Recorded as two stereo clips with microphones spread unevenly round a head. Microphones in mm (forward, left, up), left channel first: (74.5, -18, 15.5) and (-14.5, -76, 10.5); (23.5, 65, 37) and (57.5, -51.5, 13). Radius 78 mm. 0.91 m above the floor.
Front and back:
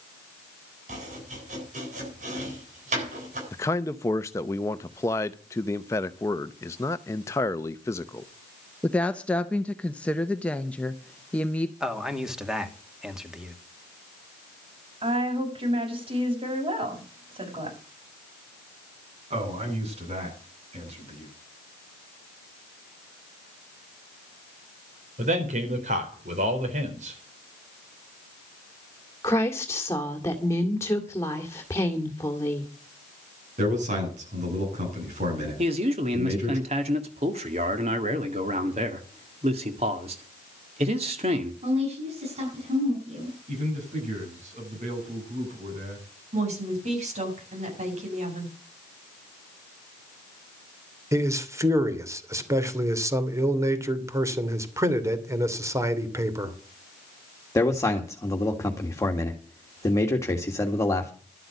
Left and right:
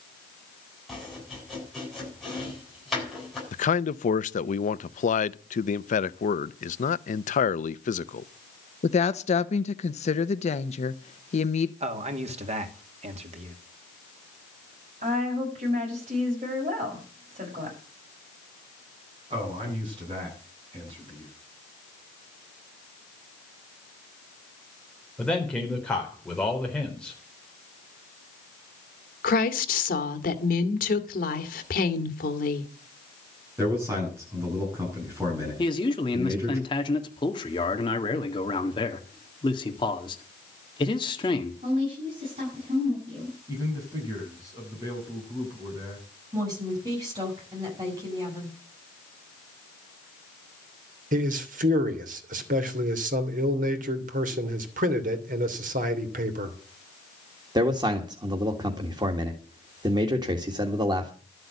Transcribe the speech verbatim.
The kind of force that we want applied to the emphatic word is not entirely physical. Without stopping to consider the danger, he immediately... Oh, I'm used to that, answered the youth. I hope your majesty is very well, said Gluck. Oh, I'm used to that, answered the youth. But then came the cock with all the hens. Christ saw that men took life painfully. There was silence in the little company for a minute. He is usually in Miss Plantagenet's poultry yard, and I rarely go round there. Lucy paused. It is strange. Only she used to stop at home with you. Even the figures of the baleful group were there. Moisten with beef stock and let bake in the oven. It is furious, especially as some ill-natured person has printed it in a society paper. There was silence on the little company for a minute. Then Major Tracy said with a laugh,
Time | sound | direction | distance
0.9 | chopping | 160° right | 8.5 m
3.5 | a man speaking | 100° left | 0.7 m
8.8 | a woman speaking | 110° left | 0.8 m
11.8 | a man speaking | 65° right | 2.5 m
15.0 | a woman speaking | 115° right | 7 m
19.3 | a man speaking | 130° right | 9 m
25.2 | a man speaking | 170° right | 4 m
29.2 | a woman speaking | 105° left | 2.0 m
33.6 | a man speaking | 145° right | 9 m
35.6 | a man speaking | 170° left | 1.8 m
41.6 | a woman speaking | 125° right | 7 m
43.5 | a man speaking | 140° right | 8.5 m
46.3 | a woman speaking | 140° right | 7.5 m
51.1 | a man speaking | 85° right | 2.5 m
57.5 | a man speaking | 30° right | 1.9 m